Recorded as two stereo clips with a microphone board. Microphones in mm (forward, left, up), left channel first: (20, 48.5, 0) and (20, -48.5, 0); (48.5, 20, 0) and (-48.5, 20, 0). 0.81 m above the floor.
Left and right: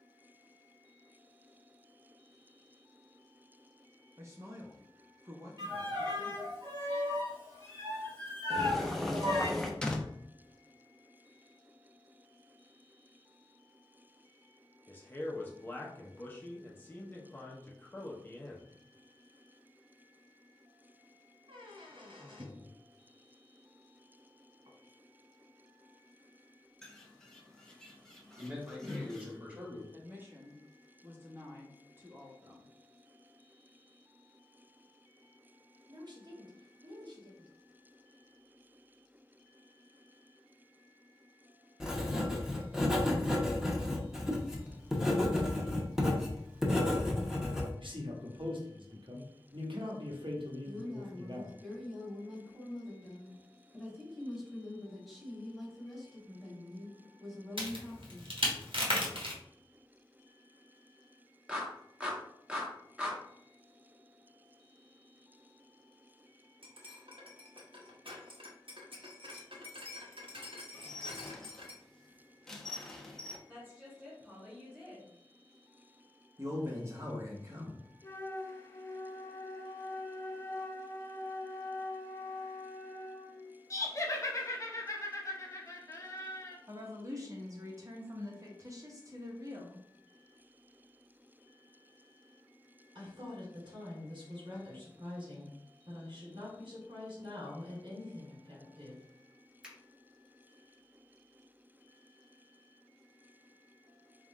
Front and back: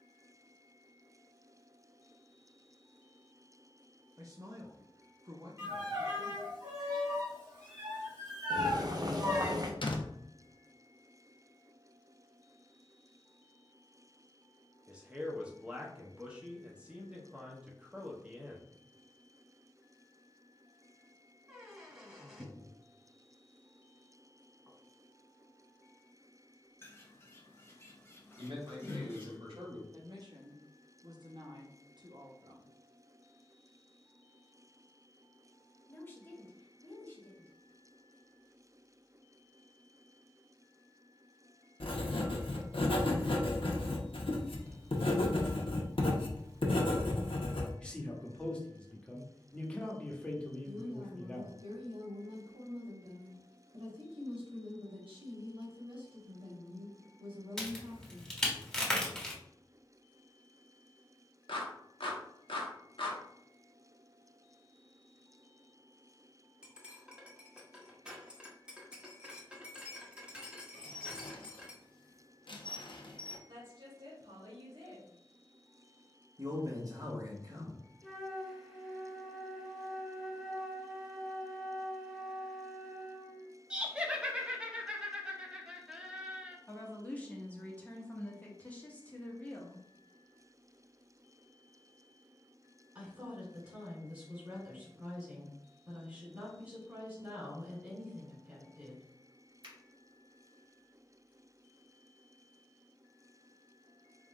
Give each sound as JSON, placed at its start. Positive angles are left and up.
{"t": 4.2, "sound": "a man speaking", "azimuth_deg": -140, "distance_m": 0.6}
{"t": 5.6, "sound": "a violin", "azimuth_deg": -125, "distance_m": 1.8}
{"t": 8.5, "sound": "boiling", "azimuth_deg": 175, "distance_m": 0.6}
{"t": 9.8, "sound": "a door slam", "azimuth_deg": 10, "distance_m": 0.5}
{"t": 14.9, "sound": "a man speaking", "azimuth_deg": 120, "distance_m": 0.7}
{"t": 21.5, "sound": "a squeak", "azimuth_deg": -95, "distance_m": 1.6}
{"t": 26.8, "sound": "a bird", "azimuth_deg": 15, "distance_m": 0.8}
{"t": 28.4, "sound": "a man speaking", "azimuth_deg": -165, "distance_m": 1.6}
{"t": 29.9, "sound": "a woman speaking", "azimuth_deg": -155, "distance_m": 0.9}
{"t": 35.9, "sound": "a woman speaking", "azimuth_deg": -65, "distance_m": 1.1}
{"t": 41.8, "sound": "writing", "azimuth_deg": -5, "distance_m": 0.8}
{"t": 47.8, "sound": "a man speaking", "azimuth_deg": -75, "distance_m": 1.0}
{"t": 50.6, "sound": "a woman speaking", "azimuth_deg": -175, "distance_m": 1.5}
{"t": 57.6, "sound": "a crack", "azimuth_deg": -85, "distance_m": 1.1}
{"t": 61.5, "sound": "a clap", "azimuth_deg": -10, "distance_m": 0.9}
{"t": 66.6, "sound": "cutlery clinking", "azimuth_deg": -100, "distance_m": 0.8}
{"t": 70.7, "sound": "dishes clattering", "azimuth_deg": 5, "distance_m": 0.6}
{"t": 73.5, "sound": "a woman speaking", "azimuth_deg": -175, "distance_m": 1.3}
{"t": 76.4, "sound": "a man speaking", "azimuth_deg": -140, "distance_m": 0.9}
{"t": 78.0, "sound": "a flute", "azimuth_deg": 100, "distance_m": 0.6}
{"t": 83.7, "sound": "laughter", "azimuth_deg": 110, "distance_m": 0.8}
{"t": 86.7, "sound": "a woman speaking", "azimuth_deg": -65, "distance_m": 1.0}
{"t": 93.0, "sound": "a woman speaking", "azimuth_deg": -110, "distance_m": 2.0}
{"t": 99.6, "sound": "a finger snap", "azimuth_deg": -170, "distance_m": 2.0}